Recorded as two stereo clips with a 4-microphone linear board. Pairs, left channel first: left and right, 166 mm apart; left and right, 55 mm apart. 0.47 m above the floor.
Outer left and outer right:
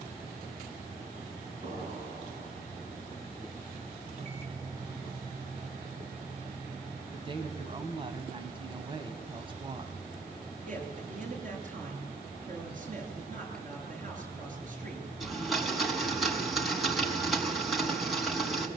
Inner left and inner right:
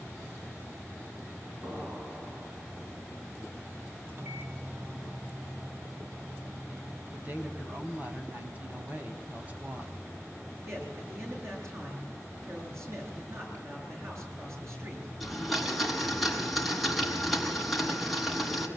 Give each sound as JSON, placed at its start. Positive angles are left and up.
{"t": 1.6, "sound": "an explosion", "side_deg": -50, "distance_m": 8.0}
{"t": 4.1, "sound": "a microwave", "side_deg": -40, "distance_m": 1.8}
{"t": 7.1, "sound": "a woman speaking", "side_deg": -30, "distance_m": 3.5}
{"t": 10.7, "sound": "a man speaking", "side_deg": -55, "distance_m": 9.5}
{"t": 15.2, "sound": "a blender", "side_deg": 0, "distance_m": 5.0}